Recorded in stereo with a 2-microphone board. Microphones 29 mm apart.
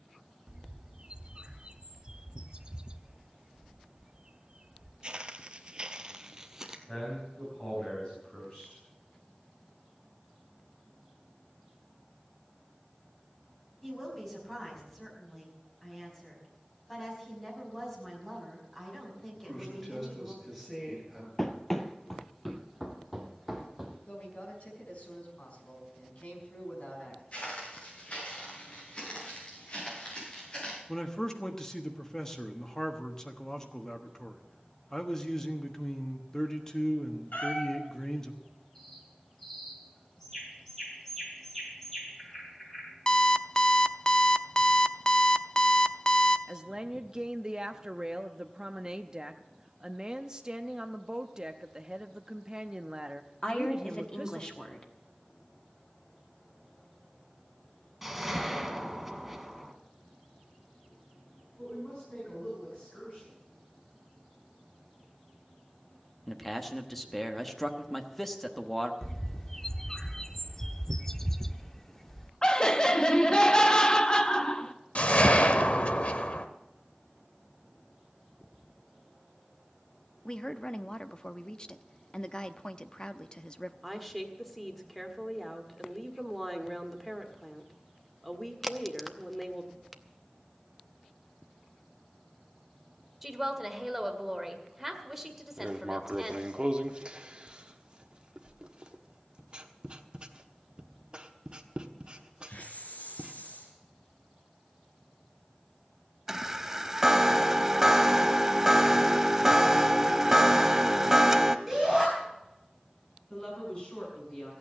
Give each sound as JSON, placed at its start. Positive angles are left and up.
{"t": 0.5, "sound": "a bird", "side_deg": -35, "distance_m": 0.6}
{"t": 5.0, "sound": "footsteps", "side_deg": -30, "distance_m": 0.8}
{"t": 6.9, "sound": "a man speaking", "side_deg": 30, "distance_m": 5.0}
{"t": 13.8, "sound": "a woman speaking", "side_deg": 10, "distance_m": 5.5}
{"t": 19.3, "sound": "a man speaking", "side_deg": 10, "distance_m": 10.0}
{"t": 21.4, "sound": "running footsteps", "side_deg": 15, "distance_m": 1.0}
{"t": 24.1, "sound": "a man speaking", "side_deg": 55, "distance_m": 4.5}
{"t": 27.3, "sound": "footsteps", "side_deg": 50, "distance_m": 7.0}
{"t": 30.9, "sound": "a man speaking", "side_deg": 20, "distance_m": 1.2}
{"t": 37.3, "sound": "a cat meowing", "side_deg": 65, "distance_m": 5.0}
{"t": 38.8, "sound": "a bird", "side_deg": 15, "distance_m": 6.0}
{"t": 43.1, "sound": "an alarm clock", "side_deg": 25, "distance_m": 0.6}
{"t": 46.5, "sound": "a woman speaking", "side_deg": -30, "distance_m": 0.6}
{"t": 53.4, "sound": "a woman speaking", "side_deg": 35, "distance_m": 1.4}
{"t": 58.0, "sound": "a whoosh", "side_deg": -5, "distance_m": 1.1}
{"t": 61.6, "sound": "a woman speaking", "side_deg": 30, "distance_m": 6.5}
{"t": 66.3, "sound": "a man speaking", "side_deg": 5, "distance_m": 1.1}
{"t": 69.0, "sound": "a bird", "side_deg": 15, "distance_m": 0.5}
{"t": 72.4, "sound": "laughter", "side_deg": 25, "distance_m": 0.6}
{"t": 75.0, "sound": "a whoosh", "side_deg": 55, "distance_m": 0.8}
{"t": 80.2, "sound": "a woman speaking", "side_deg": 25, "distance_m": 0.7}
{"t": 83.8, "sound": "a woman speaking", "side_deg": 5, "distance_m": 1.5}
{"t": 88.6, "sound": "a crack", "side_deg": 0, "distance_m": 0.8}
{"t": 93.2, "sound": "a woman speaking", "side_deg": -10, "distance_m": 1.8}
{"t": 95.6, "sound": "writing", "side_deg": -35, "distance_m": 1.0}
{"t": 102.5, "sound": "a hiss", "side_deg": 70, "distance_m": 4.5}
{"t": 106.3, "sound": "a chime", "side_deg": -15, "distance_m": 0.6}
{"t": 111.7, "sound": "a shout", "side_deg": 0, "distance_m": 8.0}
{"t": 113.3, "sound": "a woman speaking", "side_deg": 35, "distance_m": 7.5}